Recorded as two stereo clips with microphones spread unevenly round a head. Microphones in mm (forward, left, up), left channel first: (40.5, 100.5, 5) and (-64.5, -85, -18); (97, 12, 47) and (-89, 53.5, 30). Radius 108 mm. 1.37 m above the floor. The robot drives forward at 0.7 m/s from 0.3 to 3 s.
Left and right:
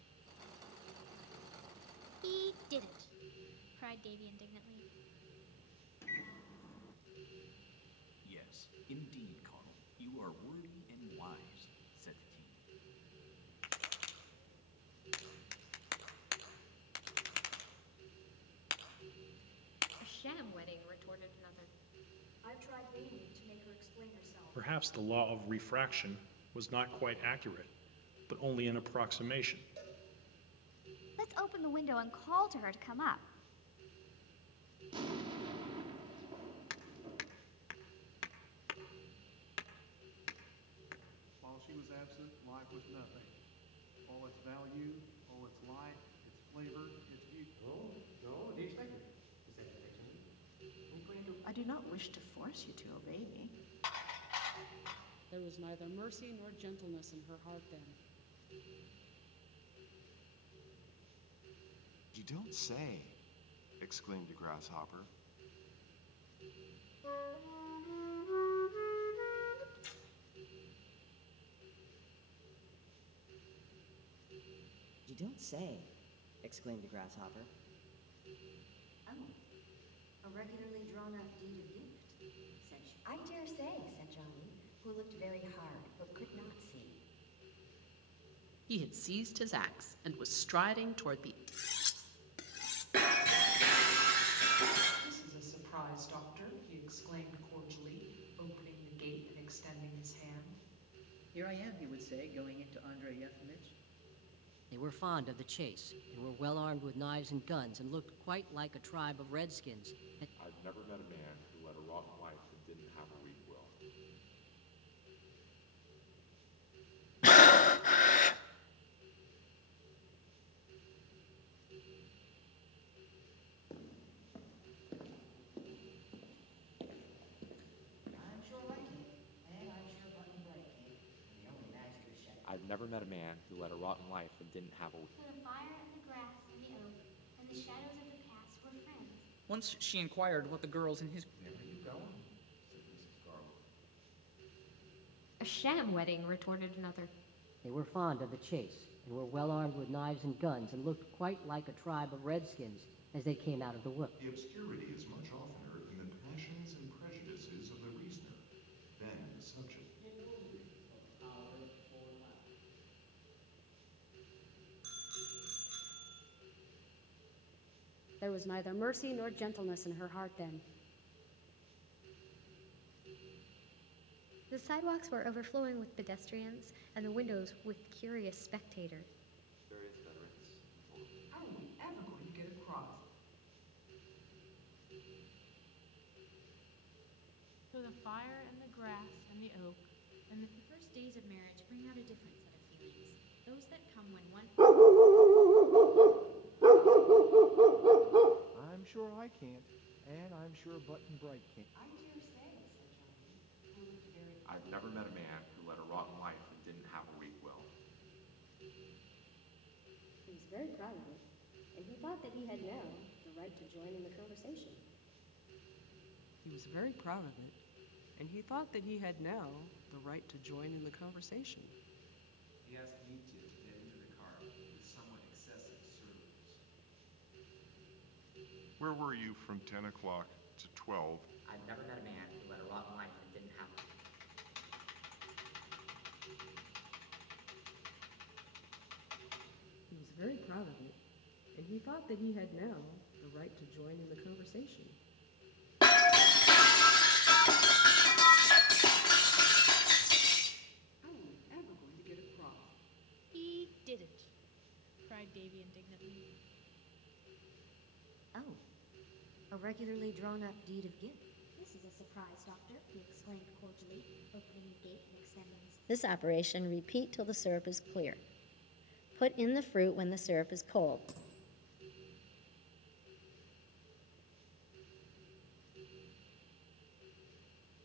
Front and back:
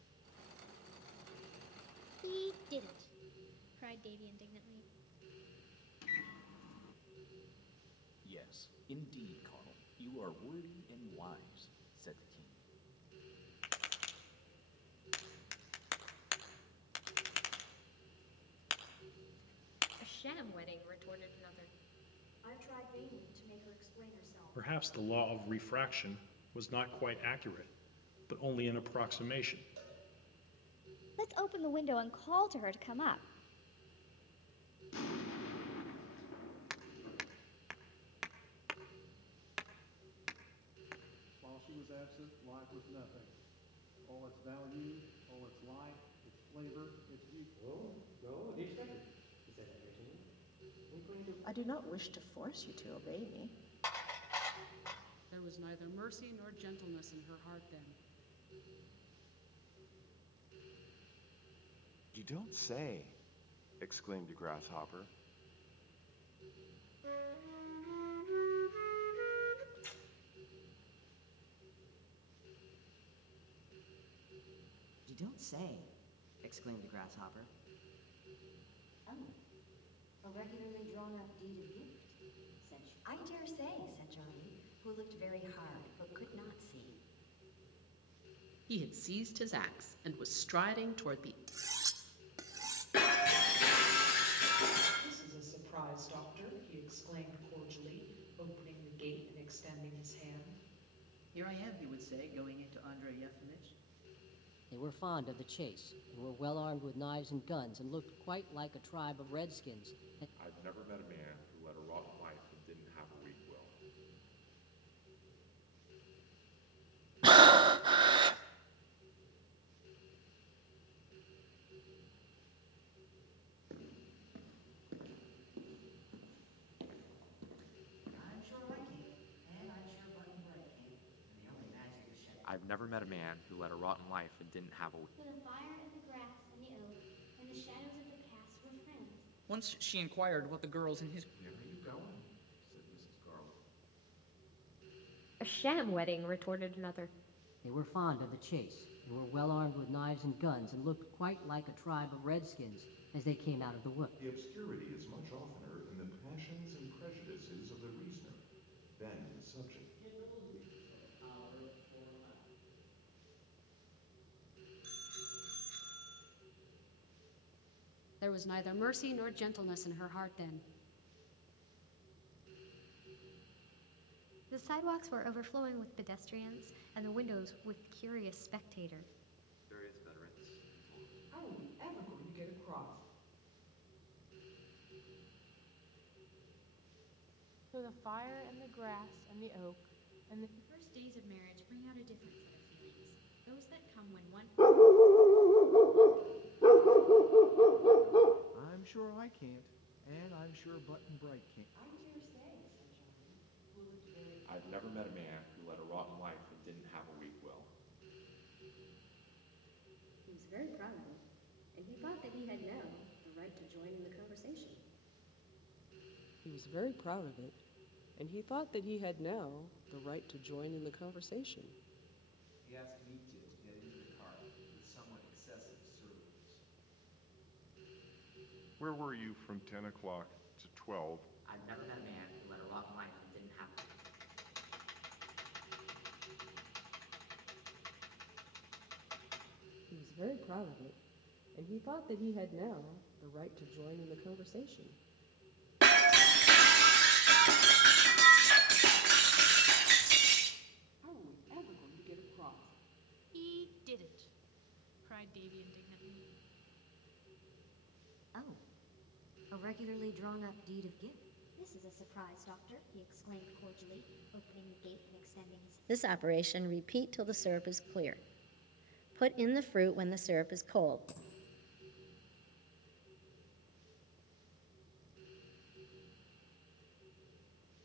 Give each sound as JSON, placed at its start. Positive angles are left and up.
{"t": 2.2, "sound": "a woman speaking", "azimuth_deg": -90, "distance_m": 0.5}
{"t": 6.0, "sound": "a microwave", "azimuth_deg": -20, "distance_m": 0.6}
{"t": 8.2, "sound": "a man speaking", "azimuth_deg": 55, "distance_m": 1.5}
{"t": 13.6, "sound": "tapping", "azimuth_deg": 10, "distance_m": 1.9}
{"t": 20.0, "sound": "a woman speaking", "azimuth_deg": 20, "distance_m": 2.0}
{"t": 22.4, "sound": "a woman speaking", "azimuth_deg": -65, "distance_m": 5.0}
{"t": 24.6, "sound": "a man speaking", "azimuth_deg": -65, "distance_m": 1.0}
{"t": 29.8, "sound": "a cowbell", "azimuth_deg": -165, "distance_m": 7.5}
{"t": 31.2, "sound": "a woman speaking", "azimuth_deg": 50, "distance_m": 0.8}
{"t": 34.9, "sound": "an explosion", "azimuth_deg": -50, "distance_m": 1.9}
{"t": 36.7, "sound": "hammering", "azimuth_deg": 75, "distance_m": 1.4}
{"t": 41.4, "sound": "a man speaking", "azimuth_deg": -120, "distance_m": 2.0}
{"t": 47.5, "sound": "a man speaking", "azimuth_deg": -125, "distance_m": 3.5}
{"t": 51.4, "sound": "a woman speaking", "azimuth_deg": 60, "distance_m": 2.0}
{"t": 53.8, "sound": "dishes clattering", "azimuth_deg": 65, "distance_m": 3.0}
{"t": 55.3, "sound": "a woman speaking", "azimuth_deg": 180, "distance_m": 1.3}
{"t": 62.1, "sound": "a man speaking", "azimuth_deg": 70, "distance_m": 1.0}
{"t": 67.0, "sound": "a flute", "azimuth_deg": 135, "distance_m": 1.8}
{"t": 69.7, "sound": "tearing paper", "azimuth_deg": 65, "distance_m": 3.5}
{"t": 75.1, "sound": "a man speaking", "azimuth_deg": 175, "distance_m": 1.0}
{"t": 79.1, "sound": "a woman speaking", "azimuth_deg": -75, "distance_m": 4.0}
{"t": 83.0, "sound": "a woman speaking", "azimuth_deg": 10, "distance_m": 5.0}
{"t": 88.7, "sound": "a woman speaking", "azimuth_deg": -150, "distance_m": 1.2}
{"t": 91.5, "sound": "cutlery clinking", "azimuth_deg": 90, "distance_m": 1.3}
{"t": 92.9, "sound": "breaking glass", "azimuth_deg": -65, "distance_m": 7.0}
{"t": 95.0, "sound": "a woman speaking", "azimuth_deg": -130, "distance_m": 7.0}
{"t": 101.3, "sound": "a man speaking", "azimuth_deg": -170, "distance_m": 2.0}
{"t": 104.7, "sound": "a man speaking", "azimuth_deg": -85, "distance_m": 0.5}
{"t": 110.4, "sound": "a man speaking", "azimuth_deg": 125, "distance_m": 2.5}
{"t": 117.2, "sound": "breathing", "azimuth_deg": 100, "distance_m": 0.5}
{"t": 123.7, "sound": "footsteps", "azimuth_deg": 130, "distance_m": 4.0}
{"t": 128.1, "sound": "a man speaking", "azimuth_deg": 170, "distance_m": 10.0}
{"t": 132.4, "sound": "a man speaking", "azimuth_deg": -10, "distance_m": 0.7}
{"t": 135.2, "sound": "a woman speaking", "azimuth_deg": -130, "distance_m": 5.0}
{"t": 139.5, "sound": "a man speaking", "azimuth_deg": -160, "distance_m": 0.9}
{"t": 141.3, "sound": "a man speaking", "azimuth_deg": -55, "distance_m": 6.0}
{"t": 145.4, "sound": "a woman speaking", "azimuth_deg": 70, "distance_m": 0.8}
{"t": 147.6, "sound": "a man speaking", "azimuth_deg": -35, "distance_m": 0.7}
{"t": 154.2, "sound": "a man speaking", "azimuth_deg": -110, "distance_m": 5.5}
{"t": 160.0, "sound": "a man speaking", "azimuth_deg": -160, "distance_m": 8.5}
{"t": 164.8, "sound": "a bicycle bell", "azimuth_deg": -145, "distance_m": 9.5}
{"t": 168.2, "sound": "a woman speaking", "azimuth_deg": -20, "distance_m": 1.0}
{"t": 174.5, "sound": "a woman speaking", "azimuth_deg": -170, "distance_m": 0.8}
{"t": 179.7, "sound": "a man speaking", "azimuth_deg": -50, "distance_m": 3.5}
{"t": 181.3, "sound": "a woman speaking", "azimuth_deg": -115, "distance_m": 6.0}
{"t": 187.7, "sound": "a woman speaking", "azimuth_deg": 90, "distance_m": 1.0}
{"t": 190.6, "sound": "a woman speaking", "azimuth_deg": -160, "distance_m": 2.5}
{"t": 194.6, "sound": "a dog barking", "azimuth_deg": -55, "distance_m": 1.1}
{"t": 198.5, "sound": "a man speaking", "azimuth_deg": -35, "distance_m": 0.6}
{"t": 201.8, "sound": "a woman speaking", "azimuth_deg": -125, "distance_m": 7.0}
{"t": 204.4, "sound": "a man speaking", "azimuth_deg": -135, "distance_m": 3.0}
{"t": 210.3, "sound": "a woman speaking", "azimuth_deg": 140, "distance_m": 4.0}
{"t": 216.4, "sound": "a woman speaking", "azimuth_deg": 55, "distance_m": 0.8}
{"t": 222.6, "sound": "a man speaking", "azimuth_deg": -95, "distance_m": 8.0}
{"t": 228.8, "sound": "a man speaking", "azimuth_deg": -95, "distance_m": 0.8}
{"t": 231.4, "sound": "a man speaking", "azimuth_deg": -160, "distance_m": 4.5}
{"t": 233.8, "sound": "typing on a keyboard", "azimuth_deg": 60, "distance_m": 2.5}
{"t": 239.9, "sound": "a woman speaking", "azimuth_deg": 100, "distance_m": 1.1}
{"t": 245.8, "sound": "breaking glass", "azimuth_deg": 130, "distance_m": 1.9}
{"t": 251.0, "sound": "a woman speaking", "azimuth_deg": 110, "distance_m": 3.0}
{"t": 253.3, "sound": "a woman speaking", "azimuth_deg": 180, "distance_m": 1.0}
{"t": 258.3, "sound": "a woman speaking", "azimuth_deg": -165, "distance_m": 1.4}
{"t": 261.6, "sound": "a woman speaking", "azimuth_deg": 10, "distance_m": 2.0}
{"t": 265.9, "sound": "a woman speaking", "azimuth_deg": 115, "distance_m": 0.5}
{"t": 271.1, "sound": "a dropped coin", "azimuth_deg": -40, "distance_m": 6.0}